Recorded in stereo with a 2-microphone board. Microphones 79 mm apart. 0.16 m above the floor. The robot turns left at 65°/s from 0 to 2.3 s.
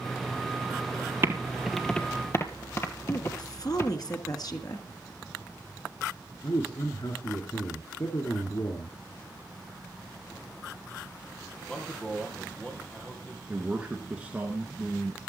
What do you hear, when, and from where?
1.2 s typing on a keyboard: 35° right (ahead or behind), 1.2 m; by 3.9 s 35° left (ahead or behind), 1.2 m
3.1 s a woman speaking: 55° left (ahead or behind), 2.0 m
6.4 s a man speaking: 55° left (ahead or behind), 2 m
11.7 s a man speaking: 15° left (ahead or behind), 4 m
13.5 s a man speaking: 15° right (ahead or behind), 2 m